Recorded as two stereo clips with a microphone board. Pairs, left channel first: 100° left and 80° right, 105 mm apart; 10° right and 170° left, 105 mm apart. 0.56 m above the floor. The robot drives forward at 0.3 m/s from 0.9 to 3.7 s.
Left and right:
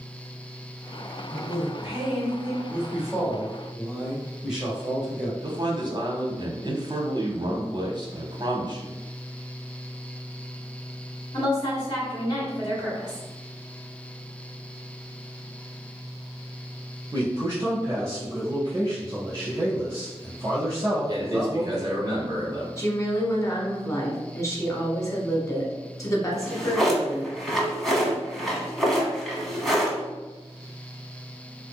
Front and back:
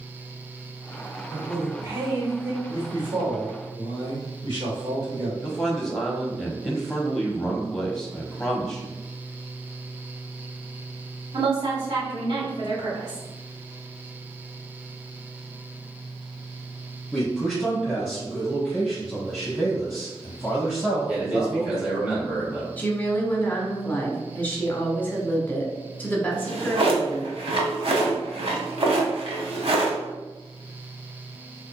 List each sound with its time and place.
1.3 s a woman speaking: 140° right, 1.9 m; by 2.6 s 150° right, 2 m
2.7 s a man speaking: 155° right, 1.8 m; by 5.3 s 160° right, 2 m
5.4 s a man speaking: 95° right, 0.9 m
11.3 s a woman speaking: 145° left, 1.7 m
17.1 s a man speaking: 100° right, 1.3 m
21.1 s a man speaking: 115° right, 1.6 m
22.8 s a woman speaking: 55° left, 0.9 m
26.3 s a drawer: 170° right, 0.8 m